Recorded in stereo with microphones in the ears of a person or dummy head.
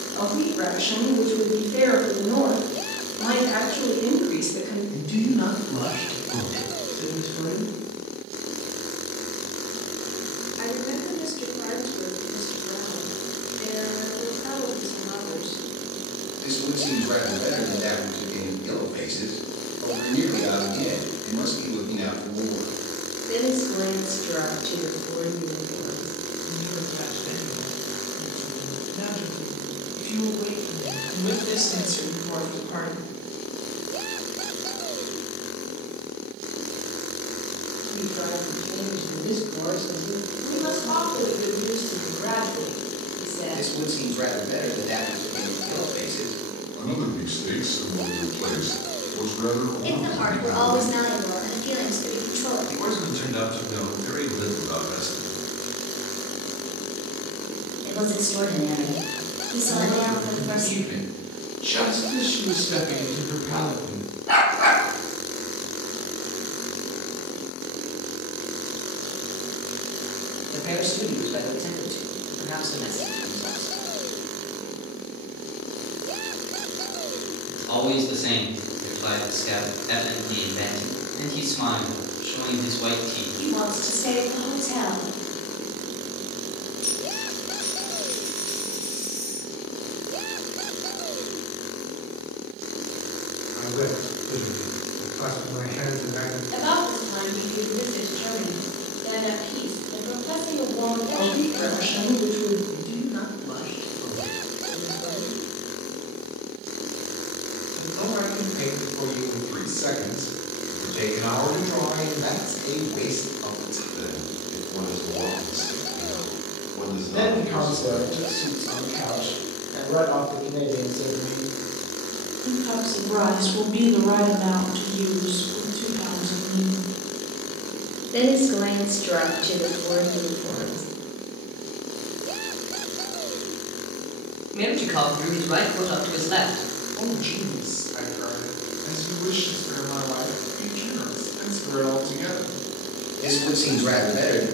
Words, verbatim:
a wheat ration, which would be fair for the North, might actually increase the... Con Do you not blush to own it, said Miss Gordon? I remember Mister Farnsworth and Mister Brown. There were probably some others. This one seems rather better than that one took in Yellow Faces. Oh, we're nearly out again. They must be looking out for more. Ben's glance dropped to your four-year-old boys. And you were touched anyway. Now, if you will wait for me, and with this answer, you are for the party. We tried to change the discourse, and we must offer the good news to congratulate, he said. This one seems rather better than that one took in Yellow Faces. Another mistake among your place. Was rather in the heart, we're always malleable, and the feelings could be controlled. The oarsman turned out to know very little about wrestling. It was extraordinary. He saw it now for the first evening. Just as she was stepping into her palanquin. The pair stood used by the attendant to, perhaps a message from his house. It's always the same. Replied the scout, evidently inventing, and he smiled, showing his white teeth. He wants to stay at the hotel. I wept bitterly. I clasped my hands and I... About this time we paid a visit to Germany, then at peace, and professing a warm wheat ration, which would do not blush. For you in three seconds, it would take an hour to dry, and that's a waste of time. If one is wise, you know, one is not. Then the counselor took seats on the couch and read off the Canadians in me. Two cups of rice will be the right amount to use with two pounds of meat. Then his glance dropped to the four uniforms. Manager Collins drew his right foot up to his left. Oh, jeez, I cried. As you wish to spare my life, be generous and spare it altogether. This one seems rather better.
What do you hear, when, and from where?
0.1 s a woman speaking: 70° left (ahead or behind), 1.7 m
4.9 s a man speaking: 60° left (ahead or behind), 1.7 m
10.6 s a woman speaking: 50° left (ahead or behind), 0.6 m
16.4 s a man speaking: 70° left (ahead or behind), 1.4 m
23.3 s a woman speaking: 60° left (ahead or behind), 1.1 m
26.5 s a woman speaking: 55° left (ahead or behind), 0.5 m
31.1 s a woman speaking: 70° left (ahead or behind), 1.3 m
37.9 s a man speaking: 50° left (ahead or behind), 1.1 m
40.4 s a woman speaking: 50° left (ahead or behind), 1.4 m
43.5 s a man speaking: 55° left (ahead or behind), 0.8 m
46.8 s a man speaking: 50° left (ahead or behind), 1.1 m
49.8 s a woman speaking: 35° left (ahead or behind), 0.7 m
52.7 s a man speaking: 55° left (ahead or behind), 1.7 m
57.8 s a woman speaking: 25° right (ahead or behind), 1.1 m
59.7 s a woman speaking: 55° left (ahead or behind), 1.6 m
64.3 s a dog barking: 10° left (ahead or behind), 1.3 m
70.5 s a man speaking: 20° left (ahead or behind), 1.2 m
77.5 s a man speaking: 65° left (ahead or behind), 1.6 m
83.4 s a woman speaking: 60° left (ahead or behind), 1.5 m
86.8 s a dropped coin: 20° left (ahead or behind), 1.2 m
93.5 s a man speaking: 70° left (ahead or behind), 1.6 m
96.5 s a woman speaking: 65° left (ahead or behind), 1.5 m
101.1 s a woman speaking: 40° left (ahead or behind), 1.2 m
102.7 s a man speaking: 65° left (ahead or behind), 1.1 m
107.8 s a man speaking: 65° left (ahead or behind), 1.5 m
113.9 s a man speaking: 70° left (ahead or behind), 1.3 m
117.1 s a man speaking: 65° left (ahead or behind), 1.7 m
122.5 s a woman speaking: 35° right (ahead or behind), 0.6 m
128.1 s a woman speaking: 15° left (ahead or behind), 0.6 m
134.5 s a man speaking: centre (ahead or behind), 0.7 m
137.0 s a man speaking: 20° left (ahead or behind), 1.2 m
143.2 s a man speaking: 60° left (ahead or behind), 1.3 m